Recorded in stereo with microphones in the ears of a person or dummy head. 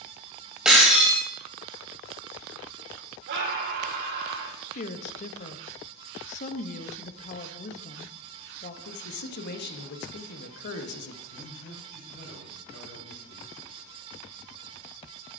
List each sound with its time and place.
0.7 s breaking glass: 5° right (ahead or behind), 3 m
3.3 s a scream: 65° right (ahead or behind), 2.5 m
4.8 s a woman speaking: 40° left (ahead or behind), 0.8 m
8.8 s a man speaking: 55° left (ahead or behind), 1.1 m
11.3 s a man speaking: 60° left (ahead or behind), 3.5 m